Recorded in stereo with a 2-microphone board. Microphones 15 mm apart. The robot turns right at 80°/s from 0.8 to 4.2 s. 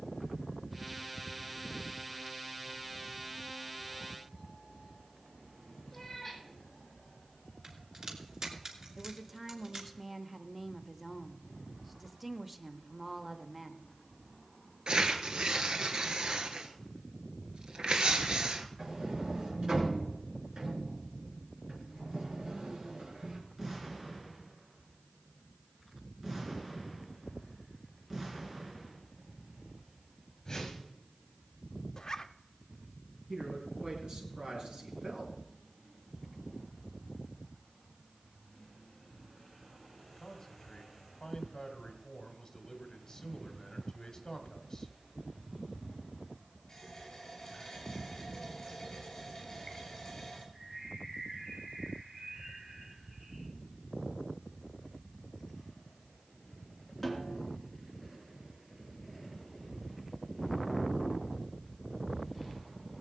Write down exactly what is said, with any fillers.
There was a time when each man had a name of his own, to distinguish him from all other men. Peter looked quite as surprised as he felt. Concentrate from fine powder reform was delivered in similar manner to a stockhouse.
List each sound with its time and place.
5.9 s a cat meowing: 15° left (ahead or behind), 2.5 m
7.6 s a crack: 45° right (ahead or behind), 2.5 m
9.0 s a woman speaking: 10° right (ahead or behind), 0.9 m
14.9 s tearing paper: 65° right (ahead or behind), 1.2 m
18.8 s a sliding door: 75° right (ahead or behind), 4.5 m
23.6 s an explosion: 25° right (ahead or behind), 3.5 m
30.4 s a whoosh: 35° left (ahead or behind), 4 m
32.0 s a zipper: 40° left (ahead or behind), 0.6 m
33.3 s a man speaking: 75° right (ahead or behind), 5 m
40.1 s a man speaking: 30° left (ahead or behind), 1.6 m
46.7 s a running tap: 40° left (ahead or behind), 4 m
50.5 s a bird: 65° right (ahead or behind), 4 m
57.0 s a snare drum: 5° left (ahead or behind), 3 m